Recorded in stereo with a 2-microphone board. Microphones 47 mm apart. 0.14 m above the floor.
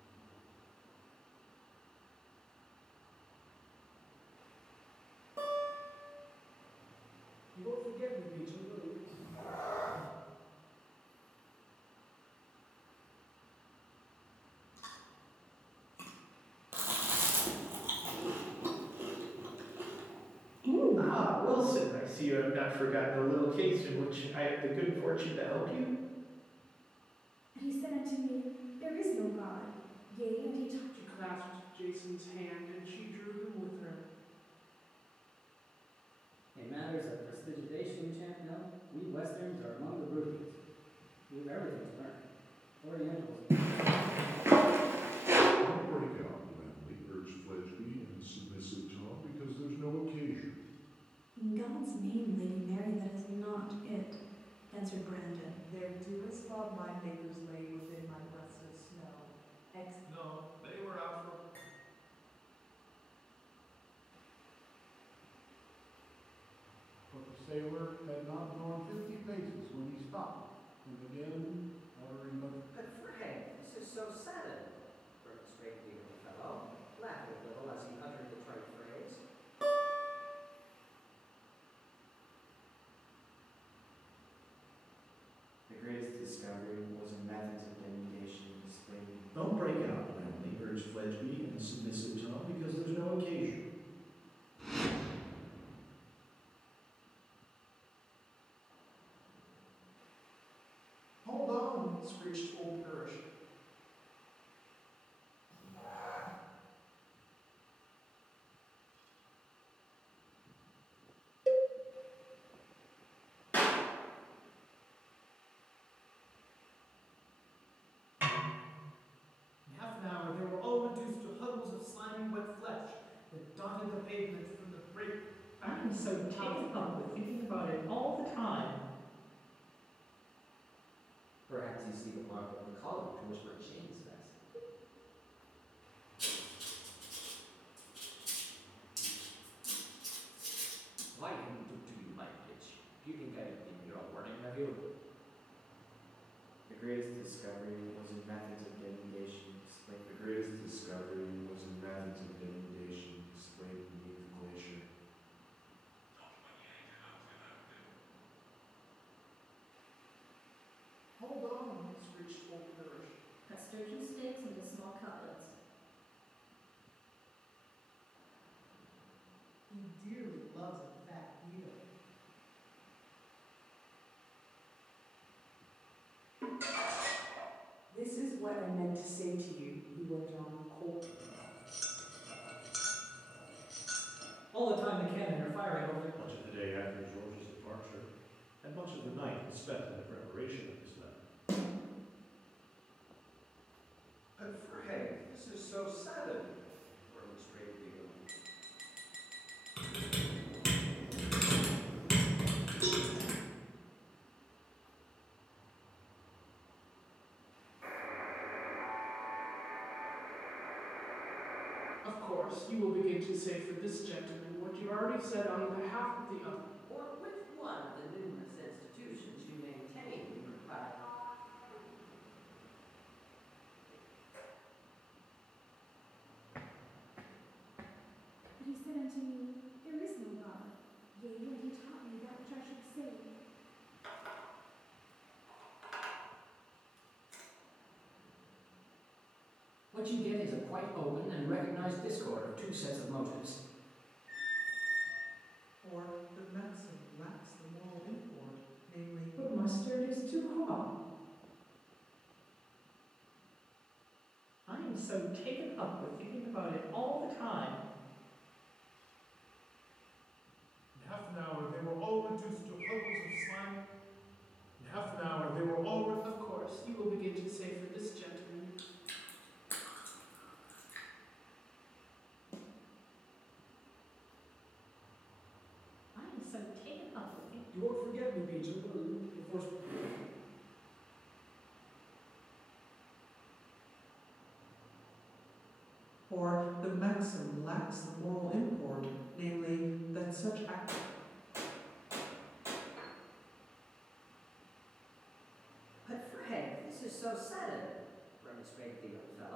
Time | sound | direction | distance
5.4 | a guitar | 65° right (ahead or behind) | 1.2 m
7.5 | a man speaking | 20° right (ahead or behind) | 1.3 m
9.1 | a cat meowing | 85° left | 1.0 m
14.8 | chewing | 80° left | 0.8 m
16.7 | chewing | 60° right (ahead or behind) | 0.9 m
21.0 | a man speaking | 25° right (ahead or behind) | 1.7 m
27.6 | a woman speaking | 15° left (ahead or behind) | 1.6 m
30.9 | a woman speaking | 45° left (ahead or behind) | 1.8 m
36.5 | a man speaking | 25° right (ahead or behind) | 1.5 m
43.5 | a zipper | 70° right (ahead or behind) | 0.5 m
45.6 | a man speaking | 40° left (ahead or behind) | 1.6 m
51.4 | a woman speaking | 5° right (ahead or behind) | 1.2 m
55.7 | a woman speaking | 5° left (ahead or behind) | 1.4 m
60.1 | a man speaking | 10° right (ahead or behind) | 1.1 m
61.5 | cutlery clinking | 50° left (ahead or behind) | 1.5 m
67.1 | a man speaking | 20° right (ahead or behind) | 1.1 m
72.7 | a man speaking | 35° left (ahead or behind) | 1.7 m
79.6 | a guitar | 10° right (ahead or behind) | 0.9 m
85.7 | a man speaking | 45° right (ahead or behind) | 1.6 m
89.3 | a man speaking | 40° right (ahead or behind) | 1.6 m
94.6 | a whoosh | 5° left (ahead or behind) | 0.6 m
101.2 | a woman speaking | 15° left (ahead or behind) | 1.5 m
105.5 | a cat meowing | 30° left (ahead or behind) | 0.7 m
111.5 | a cowbell | 5° right (ahead or behind) | 0.5 m
113.5 | a clap | 45° left (ahead or behind) | 1.4 m
118.2 | a snare drum | 45° right (ahead or behind) | 1.8 m
119.7 | a man speaking | centre (ahead or behind) | 1.1 m
125.6 | a woman speaking | 25° left (ahead or behind) | 1.4 m
131.5 | a man speaking | 25° left (ahead or behind) | 1.2 m
134.5 | a cowbell | 40° right (ahead or behind) | 1.4 m
136.2 | writing | 5° right (ahead or behind) | 2.0 m
141.1 | a man speaking | 20° right (ahead or behind) | 1.1 m
146.7 | a man speaking | 40° right (ahead or behind) | 1.3 m
150.1 | a man speaking | 35° right (ahead or behind) | 1.4 m
156.1 | whispering | 5° right (ahead or behind) | 1.6 m
161.2 | a woman speaking | 25° right (ahead or behind) | 2.0 m
163.5 | a woman speaking | 40° right (ahead or behind) | 1.4 m
169.7 | a woman speaking | 10° right (ahead or behind) | 1.7 m
176.4 | crumpling | 55° right (ahead or behind) | 1.8 m
177.9 | a woman speaking | 45° right (ahead or behind) | 2.0 m
181.0 | cutlery clinking | centre (ahead or behind) | 0.8 m
184.5 | a man speaking | 10° left (ahead or behind) | 1.2 m
186.2 | a man speaking | 40° right (ahead or behind) | 1.3 m
191.5 | a snare drum | 80° left | 1.3 m
194.4 | a man speaking | 15° left (ahead or behind) | 1.8 m
198.3 | tapping | 20° right (ahead or behind) | 0.6 m
199.8 | typing on a keyboard | 5° left (ahead or behind) | 1.2 m
202.8 | a cowbell | 70° right (ahead or behind) | 1.0 m
207.8 | a buzzer | 20° right (ahead or behind) | 1.9 m
212.0 | a woman speaking | 10° left (ahead or behind) | 1.6 m
216.9 | a woman speaking | 25° left (ahead or behind) | 1.7 m
221.0 | a sliding door | 50° left (ahead or behind) | 0.7 m
226.6 | footsteps | 30° left (ahead or behind) | 0.6 m
228.6 | a woman speaking | 10° right (ahead or behind) | 1.4 m
234.0 | a running tap | 10° right (ahead or behind) | 1.2 m
239.9 | a man speaking | 30° right (ahead or behind) | 1.2 m
244.3 | a squeak | 10° right (ahead or behind) | 0.9 m
245.8 | a woman speaking | 45° left (ahead or behind) | 1.5 m
249.4 | a woman speaking | 35° left (ahead or behind) | 1.6 m
254.7 | a woman speaking | 30° right (ahead or behind) | 1.3 m
260.9 | a man speaking | 15° right (ahead or behind) | 1.3 m
262.8 | a bird | 35° left (ahead or behind) | 1.3 m
264.8 | a man speaking | 15° left (ahead or behind) | 1.2 m
266.2 | a woman speaking | 10° right (ahead or behind) | 1.2 m
268.8 | chewing | 50° left (ahead or behind) | 0.9 m
272.5 | a snare drum | 75° left (ahead or behind) | 0.6 m
276.1 | a woman speaking | 25° left (ahead or behind) | 1.1 m
277.7 | a man speaking | 15° left (ahead or behind) | 1.8 m
279.8 | a drawer | 40° right (ahead or behind) | 0.7 m
286.3 | a woman speaking | 25° left (ahead or behind) | 1.4 m
290.9 | a gunshot | 80° right | 1.0 m
293.0 | a piano | 25° left (ahead or behind) | 1.2 m
296.1 | a man speaking | centre (ahead or behind) | 1.7 m